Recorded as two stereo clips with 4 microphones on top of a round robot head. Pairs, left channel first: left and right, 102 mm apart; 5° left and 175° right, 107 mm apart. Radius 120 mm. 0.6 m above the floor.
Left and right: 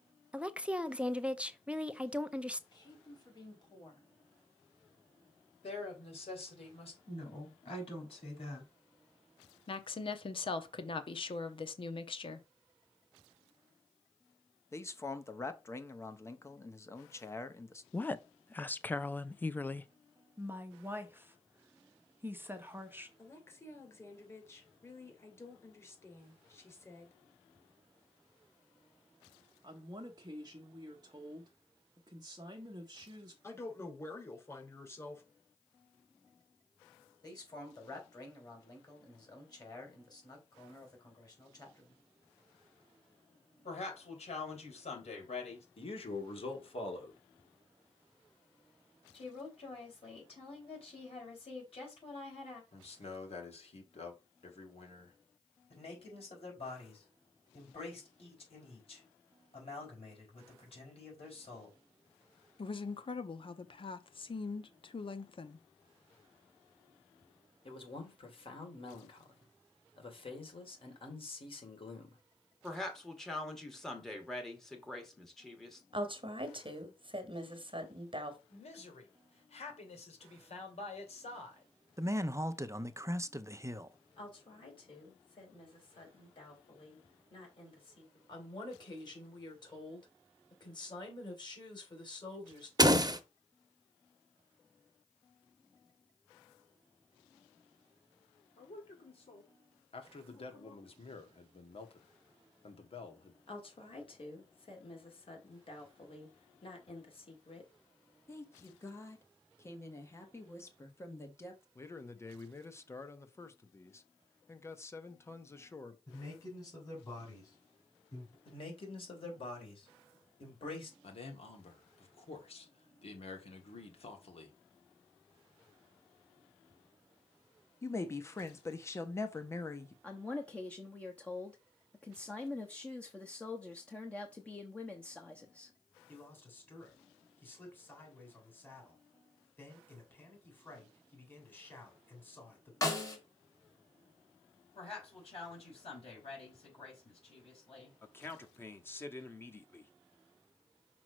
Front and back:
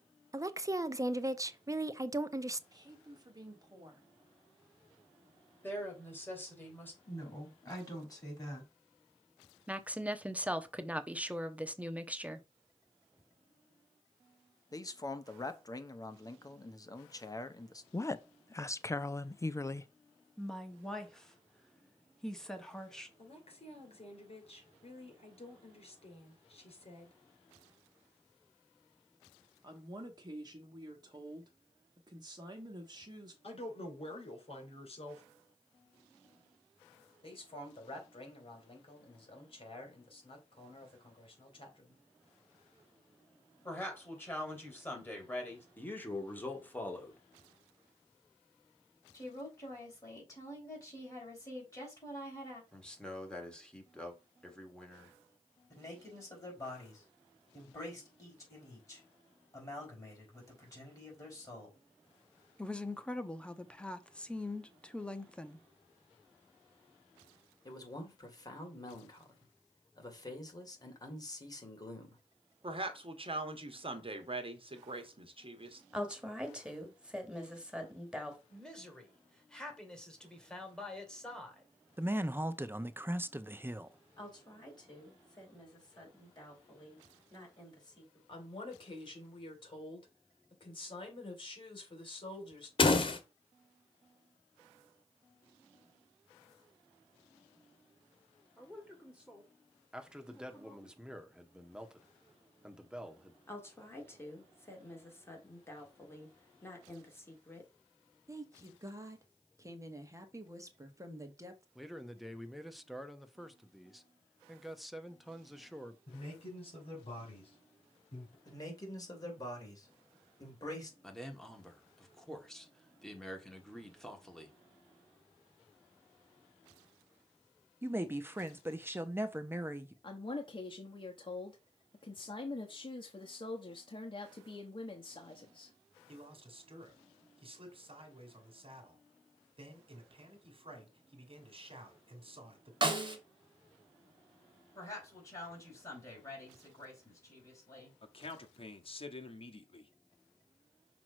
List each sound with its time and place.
0.3 s a woman speaking: 160° right, 0.6 m
2.7 s a woman speaking: 135° left, 1.9 m
5.6 s a woman speaking: 75° left, 3 m
7.1 s a woman speaking: 60° left, 4 m
9.7 s a woman speaking: 110° left, 0.9 m
14.7 s a man speaking: 40° left, 0.9 m
17.9 s a woman speaking: 35° left, 0.6 m
20.4 s a woman speaking: 75° right, 1.2 m
23.2 s a woman speaking: 30° left, 3 m
29.6 s a woman speaking: 135° right, 0.9 m
33.4 s a woman speaking: 30° left, 3 m
37.2 s a man speaking: 40° left, 3 m
43.6 s a woman speaking: 75° left, 3 m
45.8 s a man speaking: 75° left, 2.0 m
49.1 s a woman speaking: 65° left, 4.5 m
52.7 s a man speaking: 85° left, 1.9 m
55.7 s a man speaking: 65° left, 4.5 m
62.6 s a woman speaking: 85° left, 0.9 m
67.7 s a man speaking: 60° left, 2 m
72.6 s a woman speaking: 175° left, 1.5 m
75.9 s a woman speaking: 95° right, 1.6 m
78.5 s a man speaking: 90° left, 2.5 m
82.0 s a man speaking: 125° right, 0.6 m
84.2 s a woman speaking: 55° left, 4 m
88.3 s a woman speaking: 45° left, 3 m
92.8 s a door slam: 35° right, 0.9 m
98.6 s a man speaking: 95° left, 2 m
99.9 s a man speaking: 105° left, 1.3 m
103.5 s a woman speaking: 70° left, 2.5 m
108.3 s a woman speaking: 140° left, 1.5 m
111.8 s a man speaking: 100° left, 0.9 m
116.1 s a man speaking: 35° left, 3 m
118.5 s a man speaking: 60° left, 3 m
121.0 s a man speaking: 90° left, 1.6 m
127.8 s a woman speaking: 130° left, 0.7 m
130.0 s a woman speaking: 15° left, 1.0 m
136.1 s a man speaking: 160° left, 2 m
142.8 s a snare drum: 145° left, 1.8 m
144.8 s a woman speaking: 65° left, 5 m
148.0 s a man speaking: 25° left, 1.2 m